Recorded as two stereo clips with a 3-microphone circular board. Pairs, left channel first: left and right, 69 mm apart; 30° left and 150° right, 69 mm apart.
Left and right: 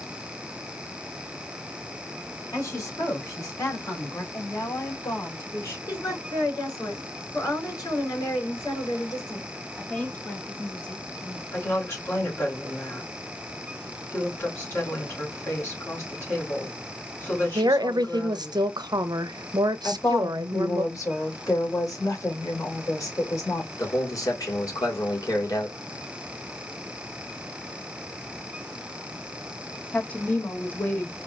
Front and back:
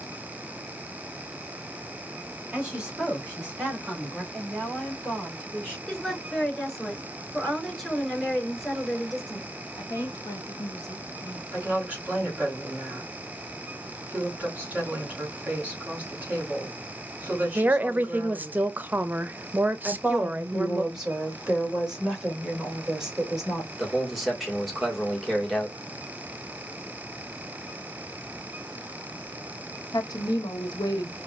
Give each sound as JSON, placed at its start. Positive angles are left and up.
{"t": 2.5, "sound": "a woman speaking", "azimuth_deg": 140, "distance_m": 2.5}
{"t": 4.3, "sound": "a woman speaking", "azimuth_deg": 140, "distance_m": 3.5}
{"t": 5.9, "sound": "a woman speaking", "azimuth_deg": 120, "distance_m": 4.0}
{"t": 9.8, "sound": "a woman speaking", "azimuth_deg": 20, "distance_m": 1.9}
{"t": 11.5, "sound": "a woman speaking", "azimuth_deg": 145, "distance_m": 3.5}
{"t": 17.6, "sound": "a woman speaking", "azimuth_deg": -85, "distance_m": 0.5}
{"t": 19.8, "sound": "a woman speaking", "azimuth_deg": 130, "distance_m": 2.5}
{"t": 23.8, "sound": "a man speaking", "azimuth_deg": 120, "distance_m": 2.0}
{"t": 29.9, "sound": "a woman speaking", "azimuth_deg": 25, "distance_m": 1.2}